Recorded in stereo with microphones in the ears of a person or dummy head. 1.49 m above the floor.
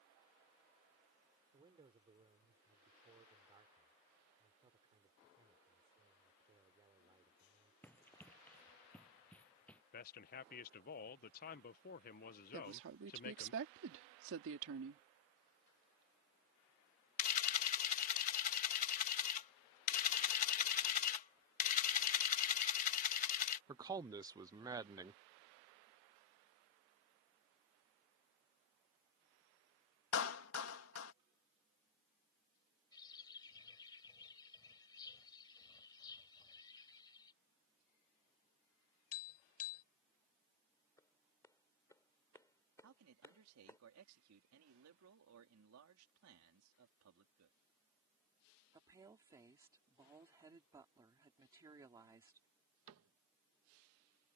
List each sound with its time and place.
1.5 s a man speaking: 20° right (ahead or behind)
7.8 s running footsteps: 5° left (ahead or behind)
9.9 s a man speaking: 45° left (ahead or behind)
12.5 s a woman speaking: 70° right (ahead or behind)
17.2 s a camera shutter: 40° left (ahead or behind)
23.7 s a man speaking: 15° right (ahead or behind)
30.1 s a clap: 75° left (ahead or behind)
32.9 s a bird: 20° left (ahead or behind)
39.1 s tapping: 45° left (ahead or behind)
41.0 s a clap: 20° left (ahead or behind)
42.8 s a man speaking: 85° right
48.7 s a woman speaking: 15° right (ahead or behind)
52.9 s a cupboard door: 80° right